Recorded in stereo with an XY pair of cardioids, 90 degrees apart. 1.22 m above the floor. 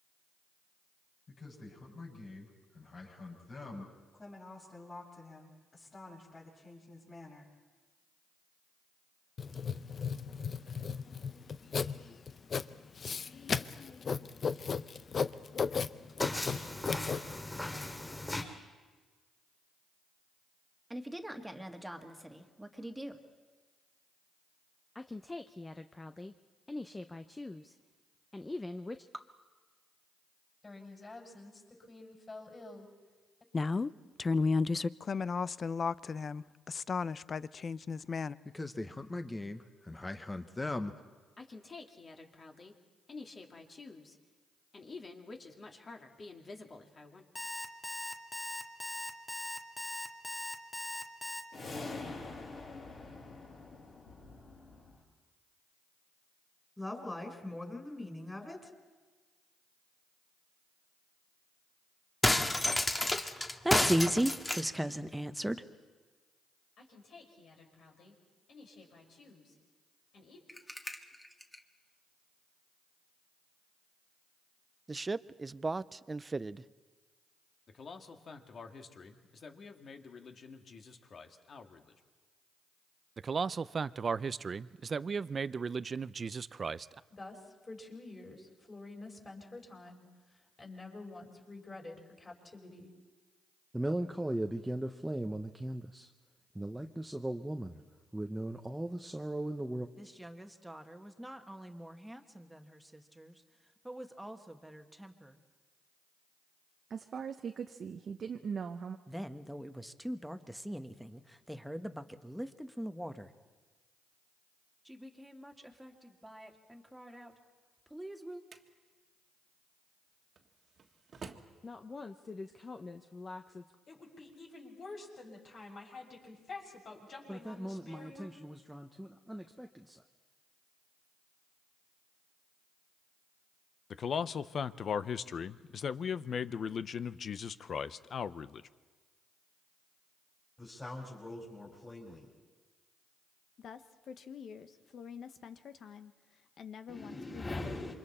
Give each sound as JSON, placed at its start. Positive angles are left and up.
{"t": 1.3, "sound": "a man speaking", "azimuth_deg": 55, "distance_m": 7.0}
{"t": 4.1, "sound": "a woman speaking", "azimuth_deg": 30, "distance_m": 6.0}
{"t": 9.4, "sound": "writing", "azimuth_deg": 45, "distance_m": 0.6}
{"t": 16.2, "sound": "footsteps", "azimuth_deg": 15, "distance_m": 4.0}
{"t": 20.9, "sound": "a woman speaking", "azimuth_deg": -5, "distance_m": 2.0}
{"t": 24.9, "sound": "a woman speaking", "azimuth_deg": 15, "distance_m": 0.7}
{"t": 29.1, "sound": "dripping", "azimuth_deg": -5, "distance_m": 1.4}
{"t": 30.6, "sound": "a woman speaking", "azimuth_deg": 25, "distance_m": 7.0}
{"t": 33.5, "sound": "a woman speaking", "azimuth_deg": 30, "distance_m": 0.5}
{"t": 35.0, "sound": "a woman speaking", "azimuth_deg": 45, "distance_m": 0.5}
{"t": 38.5, "sound": "a man speaking", "azimuth_deg": 20, "distance_m": 1.2}
{"t": 41.4, "sound": "a woman speaking", "azimuth_deg": 40, "distance_m": 2.5}
{"t": 47.4, "sound": "an alarm clock", "azimuth_deg": 20, "distance_m": 1.7}
{"t": 51.5, "sound": "a whoosh", "azimuth_deg": 55, "distance_m": 6.5}
{"t": 56.8, "sound": "a woman speaking", "azimuth_deg": 15, "distance_m": 4.5}
{"t": 62.2, "sound": "breaking glass", "azimuth_deg": 20, "distance_m": 1.5}
{"t": 63.6, "sound": "a woman speaking", "azimuth_deg": -5, "distance_m": 1.1}
{"t": 66.8, "sound": "a woman speaking", "azimuth_deg": 70, "distance_m": 5.5}
{"t": 70.5, "sound": "a rattle", "azimuth_deg": 10, "distance_m": 1.6}
{"t": 74.9, "sound": "a man speaking", "azimuth_deg": -25, "distance_m": 0.5}
{"t": 77.7, "sound": "a man speaking", "azimuth_deg": 50, "distance_m": 1.9}
{"t": 83.2, "sound": "a man speaking", "azimuth_deg": -40, "distance_m": 0.5}
{"t": 87.1, "sound": "a woman speaking", "azimuth_deg": 25, "distance_m": 5.0}
{"t": 93.7, "sound": "a man speaking", "azimuth_deg": -10, "distance_m": 0.8}
{"t": 100.0, "sound": "a woman speaking", "azimuth_deg": -5, "distance_m": 1.6}
{"t": 106.9, "sound": "a woman speaking", "azimuth_deg": -50, "distance_m": 0.8}
{"t": 109.1, "sound": "a man speaking", "azimuth_deg": 0, "distance_m": 1.1}
{"t": 114.8, "sound": "a woman speaking", "azimuth_deg": -5, "distance_m": 2.5}
{"t": 118.5, "sound": "a drawer", "azimuth_deg": -55, "distance_m": 1.6}
{"t": 121.6, "sound": "a woman speaking", "azimuth_deg": 30, "distance_m": 0.8}
{"t": 123.9, "sound": "a woman speaking", "azimuth_deg": 50, "distance_m": 6.5}
{"t": 127.3, "sound": "a man speaking", "azimuth_deg": -5, "distance_m": 1.0}
{"t": 133.9, "sound": "a man speaking", "azimuth_deg": 55, "distance_m": 0.7}
{"t": 140.6, "sound": "a man speaking", "azimuth_deg": 20, "distance_m": 4.5}
{"t": 143.6, "sound": "a woman speaking", "azimuth_deg": 60, "distance_m": 1.2}
{"t": 146.9, "sound": "a whoosh", "azimuth_deg": 25, "distance_m": 6.5}